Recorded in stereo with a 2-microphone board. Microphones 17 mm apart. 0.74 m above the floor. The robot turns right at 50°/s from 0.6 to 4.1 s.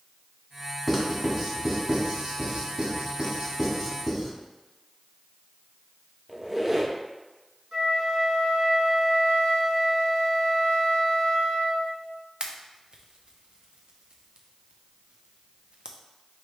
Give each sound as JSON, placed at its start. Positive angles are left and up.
{"t": 0.9, "sound": "writing", "side_deg": 5, "distance_m": 1.9}
{"t": 6.3, "sound": "a squeak", "side_deg": -20, "distance_m": 0.6}
{"t": 7.7, "sound": "a flute", "side_deg": -40, "distance_m": 1.5}
{"t": 12.4, "sound": "a pop", "side_deg": -55, "distance_m": 0.5}